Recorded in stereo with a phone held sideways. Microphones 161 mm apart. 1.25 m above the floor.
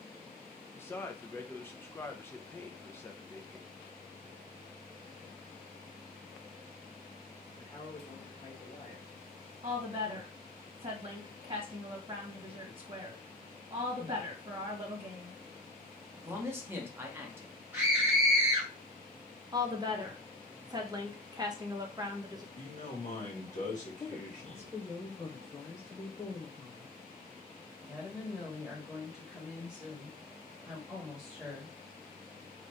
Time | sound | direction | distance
0.7 | a man speaking | 15° left (ahead or behind) | 0.6 m
7.5 | a man speaking | 35° left (ahead or behind) | 1.4 m
9.6 | a woman speaking | 35° right (ahead or behind) | 1.6 m
16.2 | a man speaking | 15° right (ahead or behind) | 1.0 m
17.7 | a scream | 15° right (ahead or behind) | 1.4 m
19.5 | a woman speaking | 25° right (ahead or behind) | 0.8 m
22.6 | a man speaking | 50° left (ahead or behind) | 1.4 m
24.0 | a woman speaking | 20° left (ahead or behind) | 0.6 m
27.9 | a woman speaking | 5° right (ahead or behind) | 1.3 m